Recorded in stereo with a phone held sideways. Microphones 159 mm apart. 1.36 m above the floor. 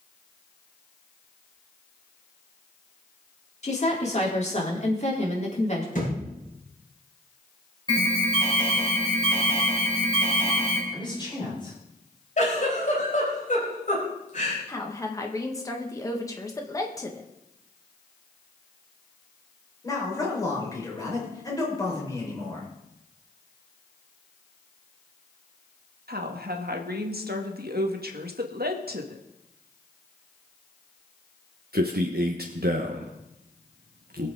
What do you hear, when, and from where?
3.6 s a woman speaking: 45° left (ahead or behind), 3.5 m
6.0 s a thud: 55° left (ahead or behind), 7 m
7.9 s an alarm: 30° left (ahead or behind), 4.5 m
10.9 s a man speaking: 30° left (ahead or behind), 5.5 m
12.4 s a giggle: 50° left (ahead or behind), 4.5 m
14.7 s a woman speaking: 20° left (ahead or behind), 1.9 m
19.8 s a man speaking: 25° left (ahead or behind), 5 m
26.1 s a woman speaking: 80° right, 1.7 m
31.7 s a man speaking: 80° right, 1.1 m